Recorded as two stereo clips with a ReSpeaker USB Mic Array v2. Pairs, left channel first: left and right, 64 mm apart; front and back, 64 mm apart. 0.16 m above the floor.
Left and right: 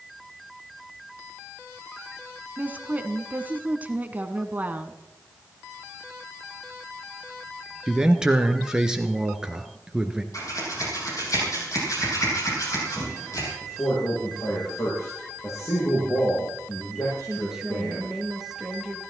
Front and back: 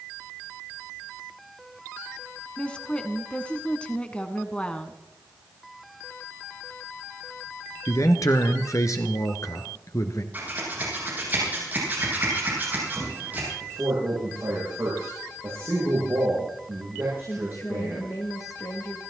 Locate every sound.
2.6 s a woman speaking: 55° right, 1.3 m
7.9 s a man speaking: 15° right, 2 m
10.3 s scissors: 120° left, 7.5 m
13.6 s a man speaking: 130° left, 8 m
17.3 s a woman speaking: 10° right, 3 m